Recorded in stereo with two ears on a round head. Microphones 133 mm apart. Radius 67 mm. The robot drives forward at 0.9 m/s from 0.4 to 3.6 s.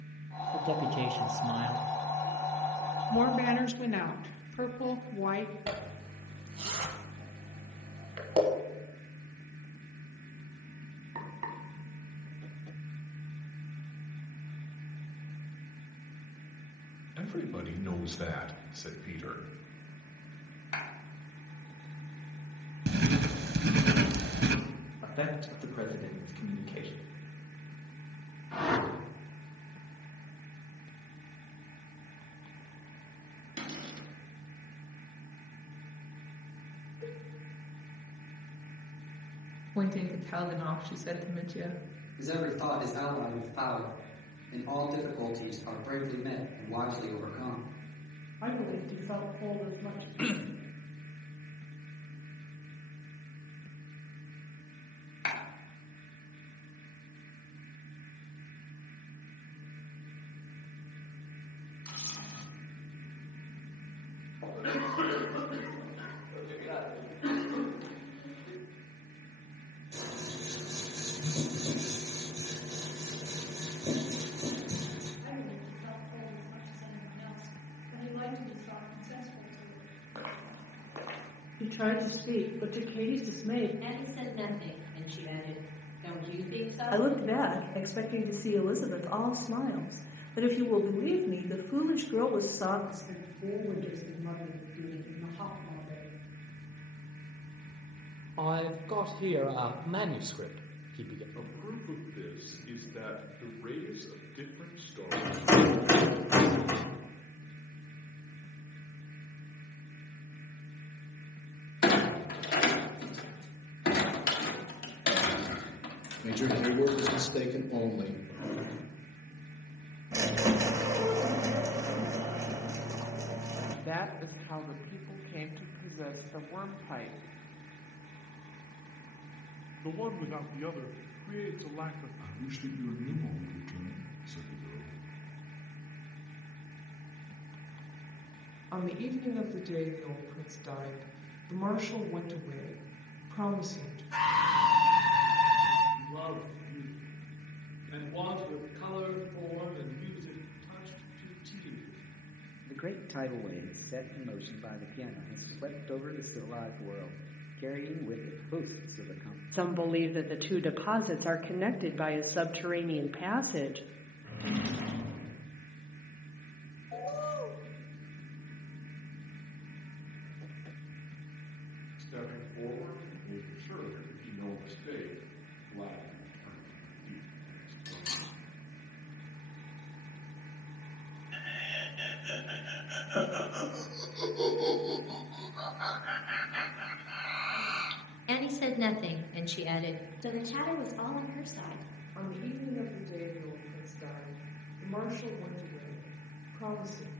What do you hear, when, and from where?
0.5 s a man speaking: 30° right (ahead or behind), 0.9 m; by 1.9 s 35° right (ahead or behind), 0.8 m
3.1 s a woman speaking: 90° left, 0.6 m; by 5.5 s 55° left (ahead or behind), 0.7 m
5.7 s a zipper: 40° right (ahead or behind), 1.2 m
11.2 s frying: 30° right (ahead or behind), 1.5 m
17.2 s a man speaking: 5° left (ahead or behind), 1.2 m
20.7 s a clap: 50° left (ahead or behind), 2.5 m
22.9 s writing: 70° right (ahead or behind), 0.6 m
25.0 s a man speaking: 40° left (ahead or behind), 1.8 m
28.5 s a whoosh: 5° left (ahead or behind), 1.5 m
33.6 s a cupboard door: 35° right (ahead or behind), 1.7 m
37.0 s a cowbell: 20° left (ahead or behind), 4.5 m
39.8 s a woman speaking: 5° right (ahead or behind), 1.7 m
42.2 s a man speaking: 30° left (ahead or behind), 3 m
48.4 s a woman speaking: 20° left (ahead or behind), 2.0 m
50.2 s throat clearing: 10° left (ahead or behind), 0.5 m
55.2 s a clap: 65° left (ahead or behind), 2 m
61.9 s a camera shutter: 10° left (ahead or behind), 2.5 m
64.4 s a cough: 45° left (ahead or behind), 2.5 m
69.9 s scissors: 25° right (ahead or behind), 3 m
75.2 s a woman speaking: 65° left (ahead or behind), 3.5 m
80.2 s footsteps: 20° right (ahead or behind), 1.9 m
81.6 s a woman speaking: 15° left (ahead or behind), 0.8 m
83.8 s a woman speaking: 10° left (ahead or behind), 3.5 m
86.9 s a woman speaking: 15° left (ahead or behind), 1.0 m
92.9 s a woman speaking: centre (ahead or behind), 2.5 m
98.4 s a man speaking: 30° right (ahead or behind), 0.5 m
101.3 s a man speaking: 10° left (ahead or behind), 1.0 m
105.1 s a rattle: 15° left (ahead or behind), 2 m
111.8 s a clunk: 65° left (ahead or behind), 1.7 m
116.2 s a man speaking: 70° left (ahead or behind), 1.6 m
118.3 s a drawer: 15° left (ahead or behind), 1.7 m
120.1 s a squeak: 20° right (ahead or behind), 0.7 m
123.8 s a woman speaking: 10° left (ahead or behind), 0.8 m
129.8 s a man speaking: 10° left (ahead or behind), 0.7 m
132.2 s a man speaking: 5° right (ahead or behind), 1.3 m
138.7 s a woman speaking: 5° right (ahead or behind), 1.4 m
144.1 s a scream: 5° left (ahead or behind), 3.5 m
145.9 s a man speaking: 85° left, 2 m
152.7 s a man speaking: 10° left (ahead or behind), 0.7 m
159.5 s a woman speaking: 10° right (ahead or behind), 0.5 m
164.2 s a drawer: 10° right (ahead or behind), 1.8 m
166.9 s a bird: 40° left (ahead or behind), 0.7 m
172.0 s a man speaking: 45° left (ahead or behind), 3.5 m
177.8 s cutlery clinking: 65° left (ahead or behind), 2 m
181.3 s laughter: 5° right (ahead or behind), 1.0 m
188.3 s a woman speaking: 80° left, 0.8 m
190.2 s a woman speaking: 60° left (ahead or behind), 1.5 m
192.2 s a woman speaking: 20° left (ahead or behind), 1.9 m